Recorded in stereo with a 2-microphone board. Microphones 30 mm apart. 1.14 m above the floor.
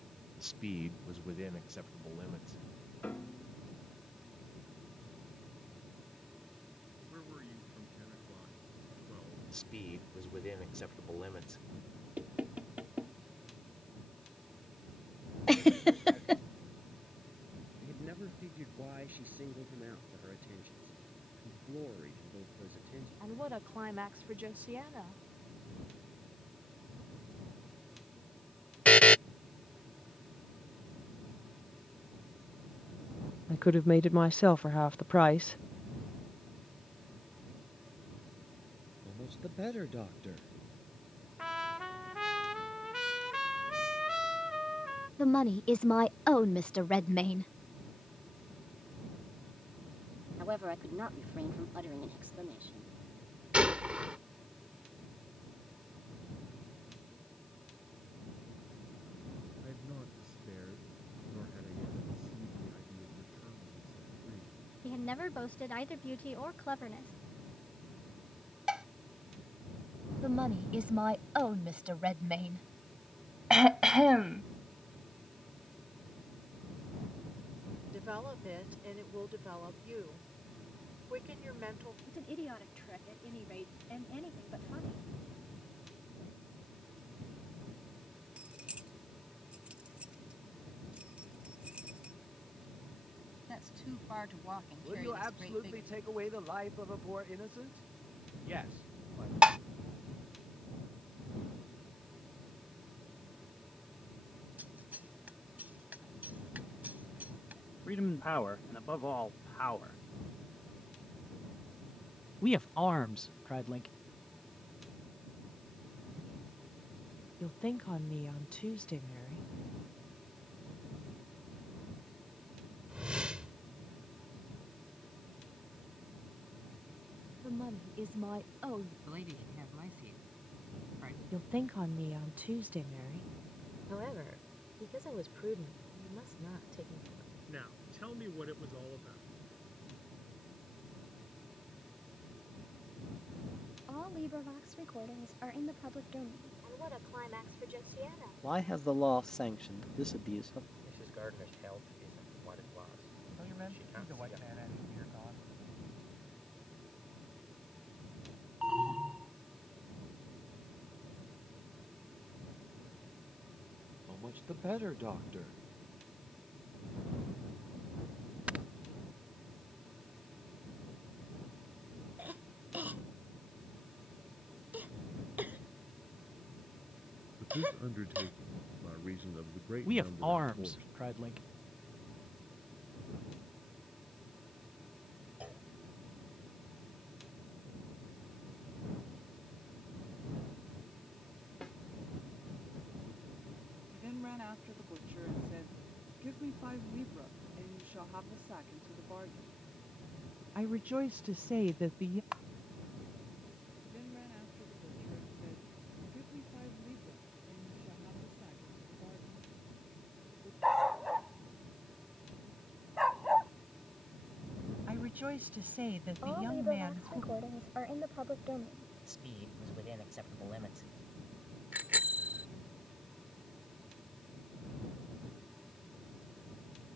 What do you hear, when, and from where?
0.4 s a man speaking: 10° right (ahead or behind)
3.0 s a piano: 65° left (ahead or behind)
7.1 s a man speaking: 50° right (ahead or behind)
9.5 s a man speaking: 20° left (ahead or behind)
12.2 s knocking: 65° right (ahead or behind)
15.5 s a giggle: 15° left (ahead or behind)
17.8 s a man speaking: 75° right (ahead or behind)
23.2 s a woman speaking: 65° right (ahead or behind)
28.9 s a buzzer: 50° left (ahead or behind)
33.5 s a woman speaking: 45° left (ahead or behind)
39.0 s a man speaking: 5° right (ahead or behind)
41.4 s a trumpet: 20° right (ahead or behind)
45.2 s a woman speaking: 40° left (ahead or behind)
50.4 s a woman speaking: 75° right (ahead or behind)
53.5 s a gunshot: 40° right (ahead or behind)
59.6 s a man speaking: 20° right (ahead or behind)
64.8 s a woman speaking: 60° left (ahead or behind)
68.7 s dishes clattering: 30° right (ahead or behind)
70.2 s a woman speaking: 45° right (ahead or behind)
73.5 s throat clearing: 30° right (ahead or behind)
77.9 s a woman speaking: 55° right (ahead or behind)
82.1 s a woman speaking: 40° left (ahead or behind)
88.4 s keys jangling: 45° right (ahead or behind)
93.5 s a woman speaking: 25° right (ahead or behind)
94.8 s a man speaking: 55° right (ahead or behind)
99.4 s dishes clattering: 35° right (ahead or behind)
104.6 s scissors: 70° right (ahead or behind)
107.9 s a man speaking: 85° left
112.4 s a man speaking: 25° left (ahead or behind)
117.4 s a woman speaking: 40° left (ahead or behind)
122.9 s a whoosh: 35° right (ahead or behind)
127.4 s a woman speaking: 75° right (ahead or behind)
129.1 s a man speaking: 65° right (ahead or behind)
131.3 s a woman speaking: 60° right (ahead or behind)
133.9 s a woman speaking: 30° right (ahead or behind)
137.5 s a woman speaking: 35° right (ahead or behind)
143.9 s a woman speaking: 25° right (ahead or behind)
146.6 s a woman speaking: 80° right
148.4 s a man speaking: 20° left (ahead or behind)
150.8 s a man speaking: 80° right
153.4 s a man speaking: 90° right
158.6 s an alarm: 30° right (ahead or behind)
164.1 s a man speaking: 70° right (ahead or behind)
168.5 s snoring: 55° right (ahead or behind)
172.2 s a cough: 80° right
177.4 s a man speaking: 90° right
179.8 s a man speaking: 35° right (ahead or behind)
185.4 s a clunk: 55° right (ahead or behind)
191.6 s a snare drum: 20° left (ahead or behind)
193.9 s a woman speaking: 65° right (ahead or behind)
200.6 s a woman speaking: 60° right (ahead or behind)
202.3 s a camera shutter: 30° right (ahead or behind)
203.8 s a woman speaking: 45° right (ahead or behind)
210.6 s a dog barking: 15° right (ahead or behind)
214.9 s a woman speaking: 75° right (ahead or behind)
216.2 s a woman speaking: 40° right (ahead or behind)
219.0 s a man speaking: 15° right (ahead or behind)
221.7 s a bicycle bell: 85° right